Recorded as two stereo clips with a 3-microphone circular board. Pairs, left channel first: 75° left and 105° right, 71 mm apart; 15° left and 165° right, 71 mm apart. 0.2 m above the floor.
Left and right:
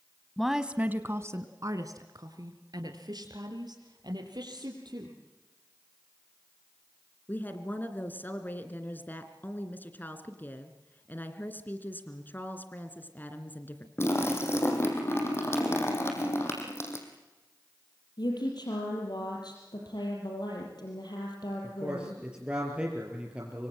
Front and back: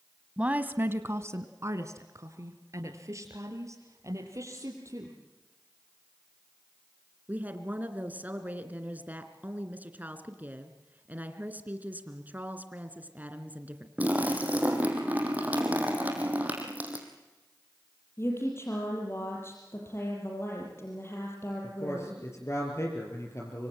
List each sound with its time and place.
0.4 s a woman speaking: 150° left, 1.0 m; by 5.2 s 120° right, 5.5 m
7.3 s a woman speaking: 135° left, 2.5 m
14.0 s a splash: 130° left, 4 m
18.2 s a woman speaking: 70° left, 6 m
21.6 s a man speaking: 30° right, 4.5 m